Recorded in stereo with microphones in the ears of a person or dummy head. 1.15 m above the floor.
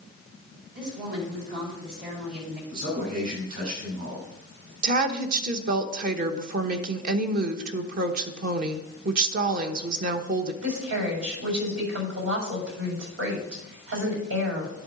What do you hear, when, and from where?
0.8 s a woman speaking: 80° right, 5.5 m
2.7 s a man speaking: 50° right (ahead or behind), 5 m
4.8 s a woman speaking: 50° right (ahead or behind), 1.1 m
10.6 s a woman speaking: 75° right (ahead or behind), 6 m